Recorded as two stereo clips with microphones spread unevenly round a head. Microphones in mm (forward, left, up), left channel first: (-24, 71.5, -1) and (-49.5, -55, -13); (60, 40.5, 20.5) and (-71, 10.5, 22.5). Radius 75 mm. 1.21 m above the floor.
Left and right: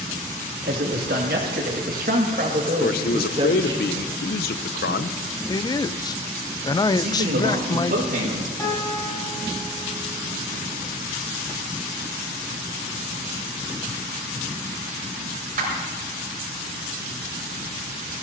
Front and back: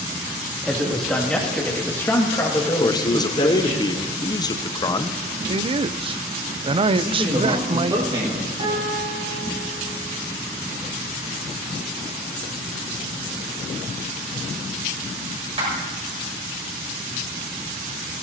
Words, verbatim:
as it was done yesterday, the strong probability... Of course, he was afraid of being accused of the crime. It is. And I expect my...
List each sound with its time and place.
0.6 s a man speaking: 75° right, 2.5 m; by 3.8 s 35° right, 1.6 m
2.8 s a man speaking: 70° left, 0.6 m
5.5 s a man speaking: 140° left, 0.5 m
7.0 s a man speaking: 105° right, 4.5 m
8.6 s a piano: 150° left, 7 m
15.6 s a clap: 115° right, 5.5 m